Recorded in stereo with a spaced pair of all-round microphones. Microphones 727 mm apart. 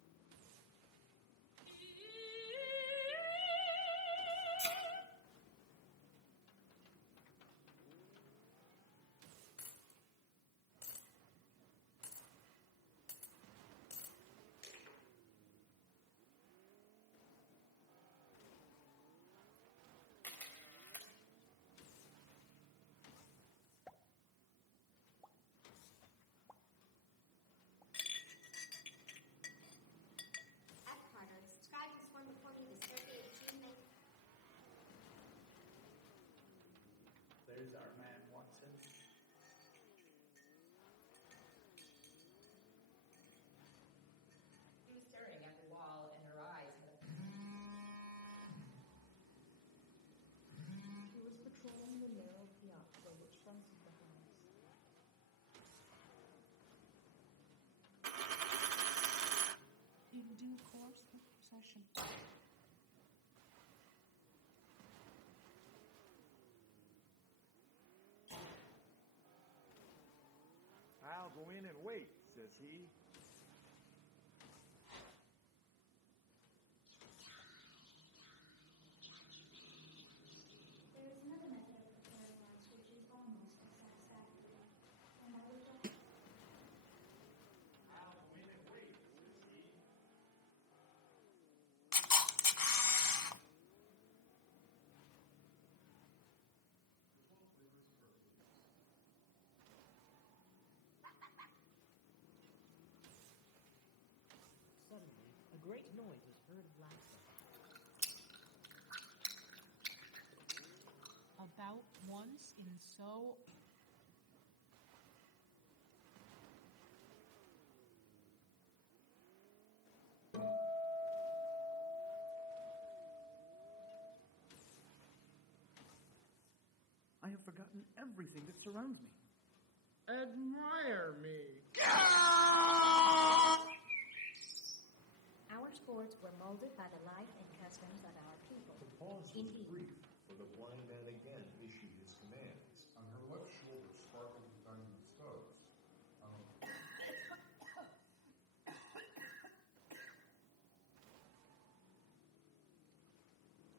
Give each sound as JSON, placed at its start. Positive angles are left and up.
{"t": 1.7, "sound": "singing", "side_deg": 55, "distance_m": 1.5}
{"t": 4.6, "sound": "a thud", "side_deg": -15, "distance_m": 2.5}
{"t": 9.6, "sound": "a dropped coin", "side_deg": 70, "distance_m": 2.5}
{"t": 14.6, "sound": "crushing", "side_deg": 80, "distance_m": 7.0}
{"t": 20.2, "sound": "a camera shutter", "side_deg": 0, "distance_m": 4.5}
{"t": 23.9, "sound": "a pop", "side_deg": 0, "distance_m": 0.9}
{"t": 27.9, "sound": "a clink", "side_deg": 55, "distance_m": 1.0}
{"t": 30.9, "sound": "a woman speaking", "side_deg": 70, "distance_m": 3.5}
{"t": 32.8, "sound": "a camera shutter", "side_deg": 45, "distance_m": 0.5}
{"t": 37.5, "sound": "a man speaking", "side_deg": -65, "distance_m": 4.5}
{"t": 38.8, "sound": "a clink", "side_deg": -35, "distance_m": 5.5}
{"t": 44.9, "sound": "a woman speaking", "side_deg": 80, "distance_m": 6.5}
{"t": 47.0, "sound": "a phone buzzing", "side_deg": 85, "distance_m": 8.0}
{"t": 51.1, "sound": "a woman speaking", "side_deg": 70, "distance_m": 1.7}
{"t": 58.0, "sound": "a dropped coin", "side_deg": -55, "distance_m": 0.6}
{"t": 60.1, "sound": "a woman speaking", "side_deg": -30, "distance_m": 1.0}
{"t": 62.0, "sound": "a gunshot", "side_deg": -45, "distance_m": 2.0}
{"t": 68.3, "sound": "a gunshot", "side_deg": -30, "distance_m": 5.5}
{"t": 71.0, "sound": "a man speaking", "side_deg": -5, "distance_m": 0.8}
{"t": 74.8, "sound": "a whoosh", "side_deg": 80, "distance_m": 5.0}
{"t": 76.9, "sound": "whispering", "side_deg": 20, "distance_m": 0.9}
{"t": 80.9, "sound": "a woman speaking", "side_deg": -80, "distance_m": 7.0}
{"t": 85.8, "sound": "a snare drum", "side_deg": -10, "distance_m": 0.9}
{"t": 87.8, "sound": "a man speaking", "side_deg": 90, "distance_m": 8.0}
{"t": 91.9, "sound": "a camera shutter", "side_deg": 30, "distance_m": 0.6}
{"t": 97.1, "sound": "a man speaking", "side_deg": -50, "distance_m": 8.5}
{"t": 101.0, "sound": "laughter", "side_deg": -60, "distance_m": 2.0}
{"t": 104.8, "sound": "a man speaking", "side_deg": 60, "distance_m": 0.9}
{"t": 107.4, "sound": "chewing", "side_deg": -65, "distance_m": 2.5}
{"t": 111.4, "sound": "a woman speaking", "side_deg": -35, "distance_m": 0.7}
{"t": 113.5, "sound": "a snare drum", "side_deg": 85, "distance_m": 6.0}
{"t": 120.3, "sound": "a guitar", "side_deg": 65, "distance_m": 4.5}
{"t": 127.2, "sound": "a man speaking", "side_deg": -5, "distance_m": 1.4}
{"t": 130.1, "sound": "a woman speaking", "side_deg": -15, "distance_m": 1.0}
{"t": 131.7, "sound": "a scream", "side_deg": 25, "distance_m": 1.6}
{"t": 133.7, "sound": "a bird", "side_deg": -20, "distance_m": 1.6}
{"t": 135.5, "sound": "a woman speaking", "side_deg": 55, "distance_m": 1.8}
{"t": 138.7, "sound": "a man speaking", "side_deg": -5, "distance_m": 5.5}
{"t": 142.9, "sound": "a man speaking", "side_deg": -45, "distance_m": 7.0}
{"t": 146.6, "sound": "a cough", "side_deg": -35, "distance_m": 1.3}